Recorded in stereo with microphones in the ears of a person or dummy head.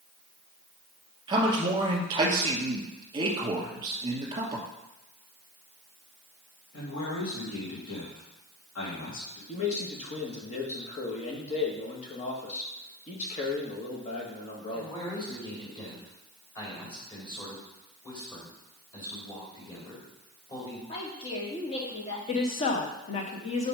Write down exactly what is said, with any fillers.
How much more enticing acorns in the couple? And where is the gate of death? I asked. You may see the twins, Nibs and Curly, any day going to an office, each carrying a little bag and an umbrella. And where is the gate of death? I asked in a sort of whisper as we walked together, holding. My dear, you make me that. It is so, and I can easily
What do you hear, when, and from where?
1.3 s a man speaking: 25° right (ahead or behind), 2.5 m
6.7 s a man speaking: 80° left, 2.5 m
9.5 s a man speaking: 40° left (ahead or behind), 1.7 m
14.7 s a man speaking: 20° left (ahead or behind), 3.5 m
20.9 s a woman speaking: 35° left (ahead or behind), 3 m
22.3 s a woman speaking: 40° left (ahead or behind), 1.1 m